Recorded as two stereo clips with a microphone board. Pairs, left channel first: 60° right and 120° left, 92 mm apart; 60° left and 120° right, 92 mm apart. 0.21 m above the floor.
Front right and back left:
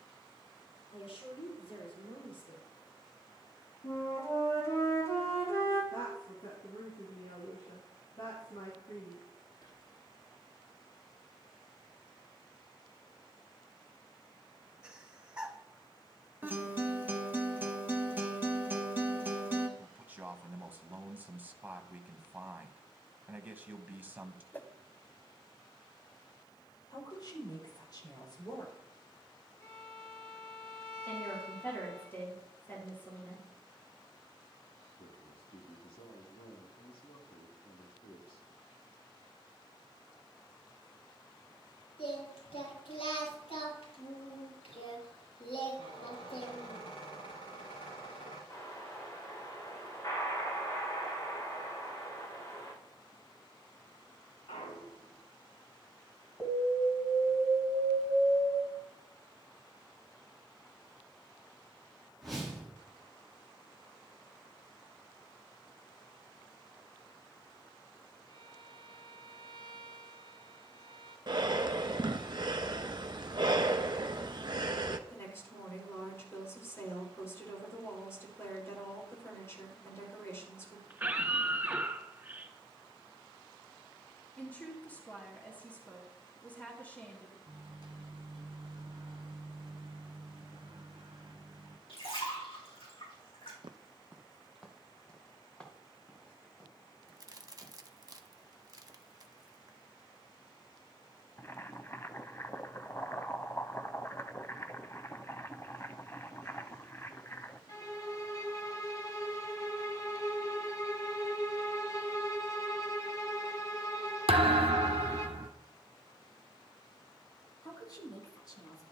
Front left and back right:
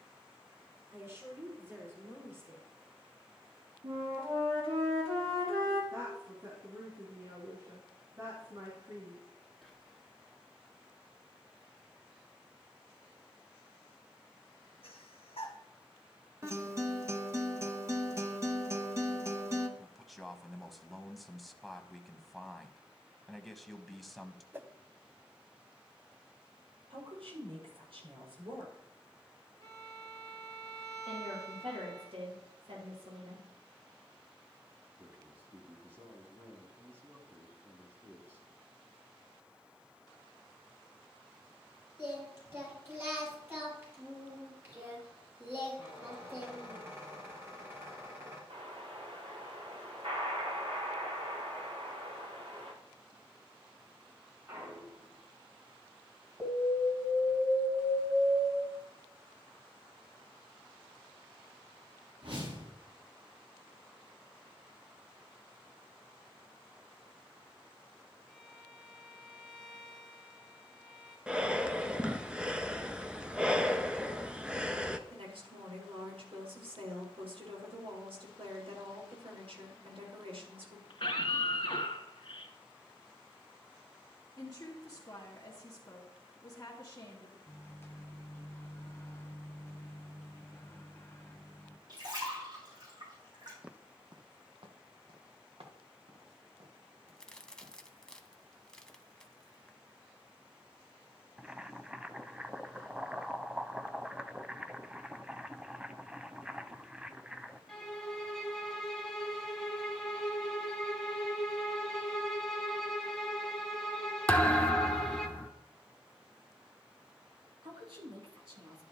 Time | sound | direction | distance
0.9 | a woman speaking | 55° right | 4.5 m
3.8 | a flute | 115° right | 4 m
5.9 | a woman speaking | 70° right | 3 m
9.6 | whispering | 25° right | 3 m
14.8 | breathing | 40° left | 2 m
16.4 | a guitar | 175° right | 1.3 m
19.8 | a man speaking | 145° left | 1.0 m
24.5 | a whoosh | 95° right | 0.6 m
26.9 | a woman speaking | 105° right | 5.5 m
29.6 | a violin | 120° right | 4.5 m
31.1 | a woman speaking | 130° right | 4.5 m
35.0 | a man speaking | 55° right | 3 m
42.0 | singing | 55° right | 6 m
45.8 | a squeak | 55° right | 5 m
48.5 | an explosion | 110° right | 4.5 m
54.5 | a clunk | 60° right | 4 m
56.4 | an alarm | 125° right | 2.5 m
62.2 | a whoosh | 145° right | 6.5 m
68.3 | a violin | 25° right | 4 m
71.3 | breathing | 160° left | 0.8 m
75.1 | a woman speaking | 120° right | 4.5 m
80.9 | a scream | 50° left | 2.5 m
84.4 | a woman speaking | 10° left | 2.5 m
87.5 | a microwave | 120° left | 1.5 m
91.9 | a splash | 80° right | 5 m
93.6 | footsteps | 155° left | 0.6 m
97.1 | a crack | 135° left | 0.9 m
101.4 | boiling | 50° right | 0.6 m
107.7 | a violin | 20° right | 1.4 m
114.3 | a thud | 135° left | 1.0 m
117.6 | a woman speaking | 105° right | 3.5 m